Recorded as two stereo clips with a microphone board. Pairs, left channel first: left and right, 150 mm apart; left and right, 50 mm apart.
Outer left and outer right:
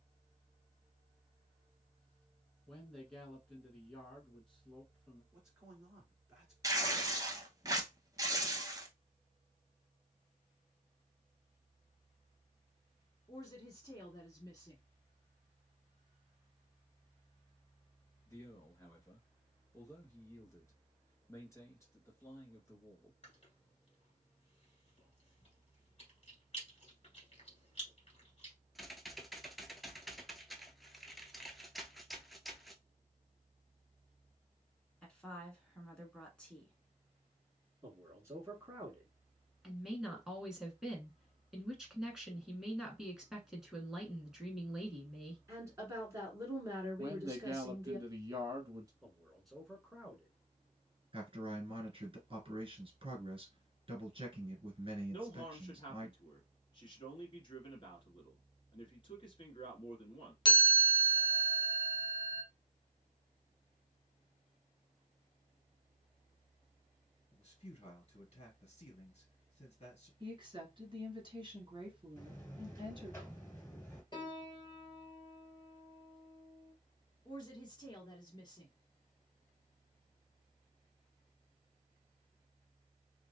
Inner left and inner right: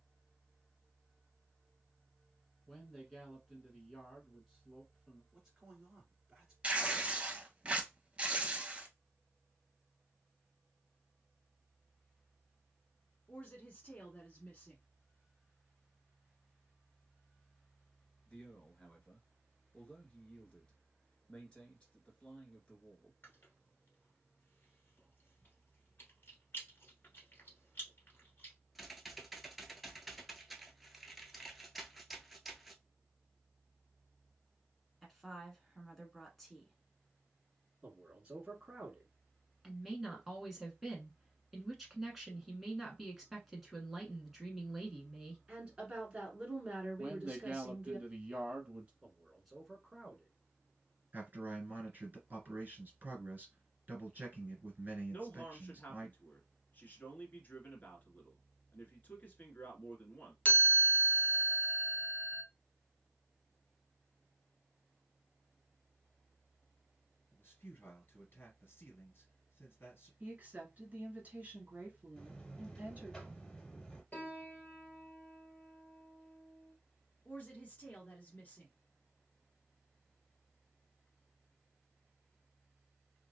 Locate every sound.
2.7 s a man speaking: 5° left (ahead or behind), 1.1 m
5.3 s a man speaking: 5° right (ahead or behind), 1.9 m
6.6 s tearing paper: 25° right (ahead or behind), 0.8 m
13.3 s a woman speaking: 25° left (ahead or behind), 1.2 m
18.3 s a man speaking: 20° left (ahead or behind), 1.6 m
23.2 s chewing: 45° left (ahead or behind), 1.8 m
28.8 s typing on a keyboard: centre (ahead or behind), 0.5 m
35.0 s a woman speaking: 5° left (ahead or behind), 1.2 m
37.8 s a man speaking: 20° right (ahead or behind), 1.3 m
39.6 s a woman speaking: 5° right (ahead or behind), 1.2 m
45.5 s a woman speaking: 20° right (ahead or behind), 1.4 m
47.0 s a man speaking: 25° right (ahead or behind), 1.4 m
49.0 s a man speaking: centre (ahead or behind), 1.1 m
51.1 s a man speaking: 40° right (ahead or behind), 2 m
55.1 s a man speaking: 35° left (ahead or behind), 1.4 m
60.5 s a chime: 35° left (ahead or behind), 0.7 m
67.3 s a man speaking: 45° left (ahead or behind), 2 m
70.2 s a woman speaking: 35° right (ahead or behind), 1.5 m
72.2 s a buzzer: 15° left (ahead or behind), 1.4 m
74.1 s a piano: 35° left (ahead or behind), 1.4 m
77.2 s a woman speaking: 30° left (ahead or behind), 1.5 m